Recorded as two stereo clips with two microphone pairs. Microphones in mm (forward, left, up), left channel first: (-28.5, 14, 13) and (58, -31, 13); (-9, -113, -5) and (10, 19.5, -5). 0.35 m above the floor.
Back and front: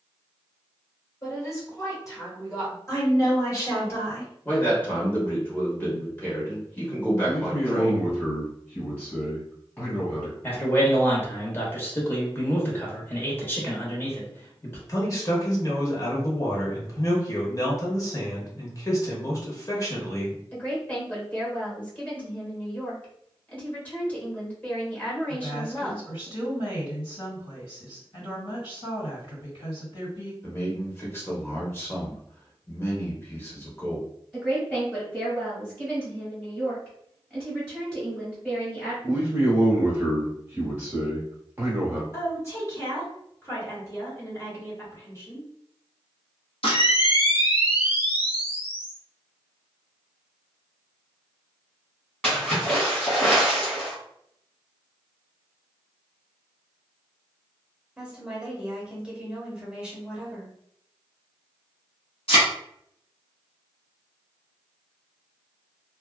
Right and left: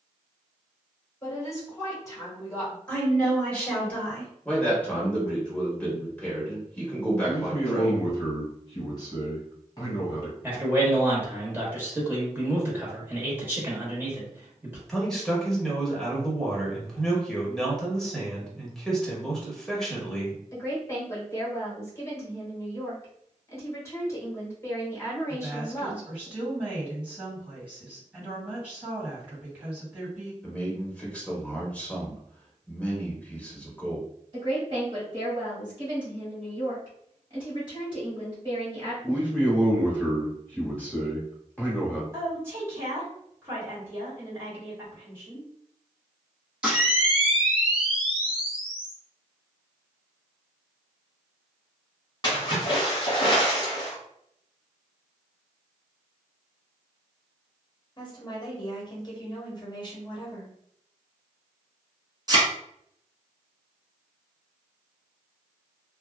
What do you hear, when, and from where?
1.2 s a woman speaking: 155° right, 1.5 m
2.9 s a woman speaking: 170° right, 1.6 m
4.5 s a man speaking: 155° right, 0.9 m
7.2 s a man speaking: 145° right, 1.7 m
10.4 s a man speaking: 135° left, 0.9 m
14.9 s a man speaking: straight behind, 1.0 m
20.5 s a woman speaking: 140° right, 1.3 m
25.3 s a woman speaking: 155° left, 1.9 m
30.4 s a man speaking: 160° right, 0.9 m
34.3 s a woman speaking: 70° left, 1.3 m
39.0 s a man speaking: 45° right, 0.9 m
42.1 s a woman speaking: 135° left, 1.6 m
46.6 s a camera shutter: 165° left, 1.2 m
52.2 s a splash: 130° right, 1.6 m
58.0 s a woman speaking: 95° right, 1.0 m
62.3 s a thud: 140° left, 0.9 m